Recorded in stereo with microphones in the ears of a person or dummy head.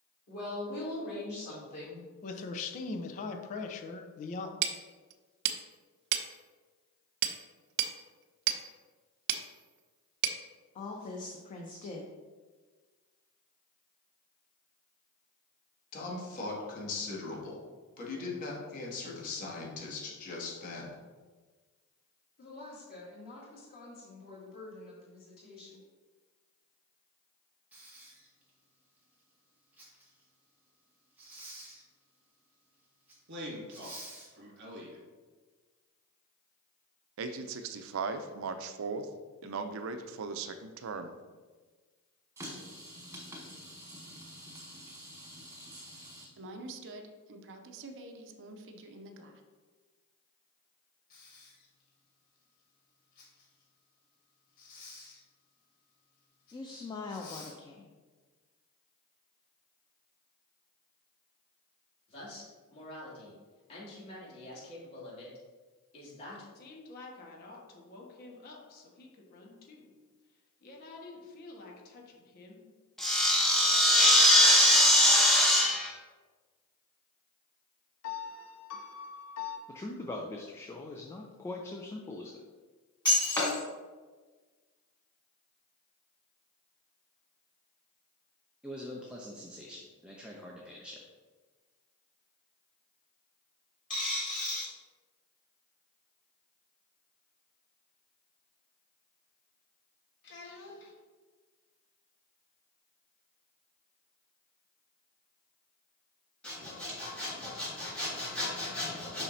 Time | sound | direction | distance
0.3 | a woman speaking | 55° left (ahead or behind) | 3 m
2.2 | a man speaking | 40° left (ahead or behind) | 0.7 m
4.6 | hammering | 60° right (ahead or behind) | 0.5 m
10.8 | a woman speaking | 40° left (ahead or behind) | 0.8 m
15.9 | a man speaking | 40° left (ahead or behind) | 2.5 m
22.4 | a woman speaking | 50° left (ahead or behind) | 2.5 m
27.7 | a hiss | 10° right (ahead or behind) | 2.0 m
33.3 | a man speaking | 60° right (ahead or behind) | 2.5 m
37.2 | a man speaking | 80° right | 0.5 m
42.4 | a running tap | 15° right (ahead or behind) | 1.1 m
46.4 | a woman speaking | 70° right (ahead or behind) | 0.7 m
51.1 | a hiss | 45° left (ahead or behind) | 2 m
56.5 | a woman speaking | 25° left (ahead or behind) | 0.5 m
62.1 | a man speaking | 30° left (ahead or behind) | 2.5 m
66.5 | a woman speaking | 50° left (ahead or behind) | 1.6 m
73.0 | sawing | 5° left (ahead or behind) | 0.6 m
78.0 | a piano | 65° left (ahead or behind) | 0.7 m
79.7 | a man speaking | 15° left (ahead or behind) | 0.5 m
83.0 | breaking glass | 20° left (ahead or behind) | 2.0 m
88.6 | a man speaking | 5° right (ahead or behind) | 0.7 m
93.9 | a dropped coin | 40° left (ahead or behind) | 2.5 m
100.2 | a child speaking | 55° left (ahead or behind) | 1.5 m
106.4 | sawing | 5° left (ahead or behind) | 3 m